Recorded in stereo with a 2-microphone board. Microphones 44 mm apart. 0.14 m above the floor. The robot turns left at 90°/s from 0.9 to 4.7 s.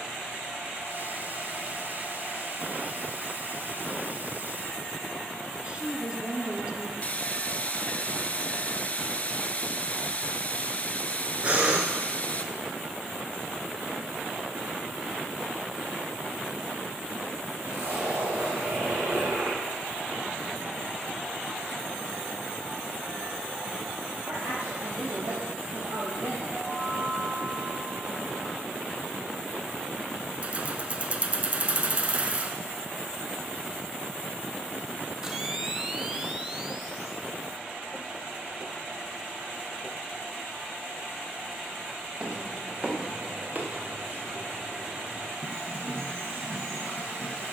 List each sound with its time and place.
5.5 s a woman speaking: 25° right (ahead or behind), 1.6 m
7.0 s frying: 35° left (ahead or behind), 0.6 m
11.4 s breathing: 30° right (ahead or behind), 1.7 m
17.6 s a zipper: 65° right (ahead or behind), 5.5 m
24.2 s a woman speaking: 50° right (ahead or behind), 3 m
26.5 s a chime: 45° right (ahead or behind), 5 m
30.4 s keys jangling: 30° right (ahead or behind), 0.9 m
35.2 s a camera shutter: 10° right (ahead or behind), 1.3 m
42.2 s footsteps: 20° right (ahead or behind), 3.5 m; by 45.3 s 55° right (ahead or behind), 3.5 m
45.4 s a bird: 60° right (ahead or behind), 4 m